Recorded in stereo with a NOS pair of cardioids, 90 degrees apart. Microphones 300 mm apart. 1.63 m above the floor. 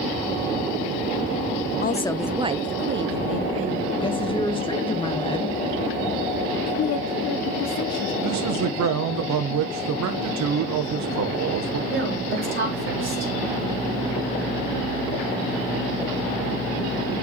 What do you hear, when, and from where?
1.8 s a woman speaking: 35° left, 0.7 m; by 3.9 s 55° right, 1.8 m
4.0 s a woman speaking: 15° left, 2 m
6.7 s a woman speaking: 55° left, 1.5 m
8.2 s a man speaking: 65° right, 1.6 m
11.9 s a woman speaking: 45° right, 4 m